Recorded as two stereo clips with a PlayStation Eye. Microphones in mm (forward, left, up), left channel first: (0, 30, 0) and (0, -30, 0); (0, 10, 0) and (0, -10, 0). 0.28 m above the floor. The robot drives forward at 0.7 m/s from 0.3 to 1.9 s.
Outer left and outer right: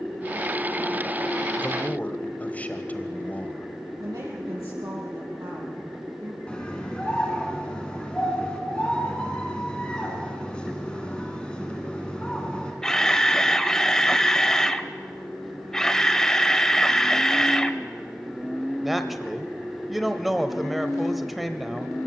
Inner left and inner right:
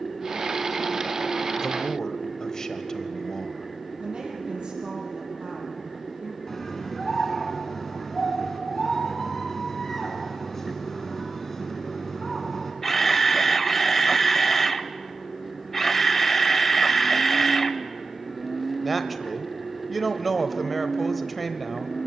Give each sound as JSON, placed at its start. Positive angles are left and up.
{"t": 1.6, "sound": "a man speaking", "side_deg": 25, "distance_m": 1.4}
{"t": 4.0, "sound": "a woman speaking", "side_deg": -80, "distance_m": 8.0}
{"t": 6.5, "sound": "a scream", "side_deg": 15, "distance_m": 2.5}
{"t": 12.8, "sound": "a camera shutter", "side_deg": 10, "distance_m": 0.9}
{"t": 18.8, "sound": "a woman speaking", "side_deg": 0, "distance_m": 0.9}